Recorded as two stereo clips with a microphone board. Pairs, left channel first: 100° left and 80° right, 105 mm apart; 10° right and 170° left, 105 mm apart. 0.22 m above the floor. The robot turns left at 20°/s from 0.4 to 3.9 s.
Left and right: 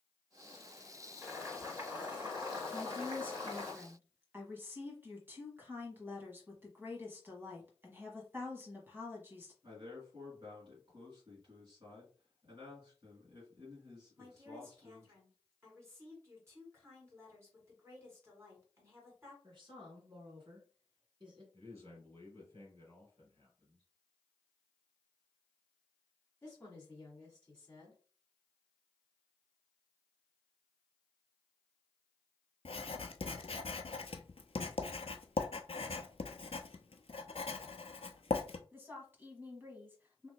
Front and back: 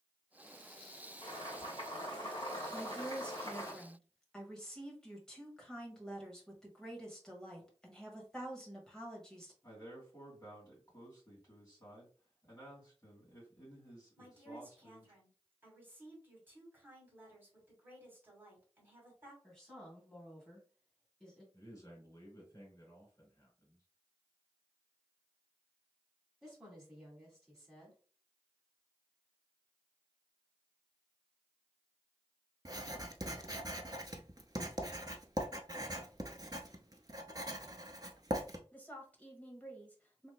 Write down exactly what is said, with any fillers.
My dearest Catherine, I received your two kind letters with the greatest delight, and have a thousand apologies. I therefore bound it closely to his side, and asked him if in his My exhaustion... dearest Catherine, I received your two kind letters with the greatest delight, and have a thousand... Her song, moreover, is... It, it is, I believe, a thing that often happens. This one is the youngest, he said. The soft evening breeze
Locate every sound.
1.2 s boiling: 5° right, 2.5 m; by 3.7 s 55° right, 2.5 m
2.7 s a woman speaking: 60° right, 1.2 m; by 9.5 s 85° right, 1.2 m
9.6 s a man speaking: 55° right, 2.5 m
14.2 s a woman speaking: 130° right, 2 m
19.4 s a woman speaking: 90° right, 2 m
21.5 s a man speaking: 65° right, 2.5 m
26.4 s a woman speaking: 100° left, 1.5 m
32.6 s writing: 120° left, 0.6 m
38.7 s a woman speaking: 60° right, 1.1 m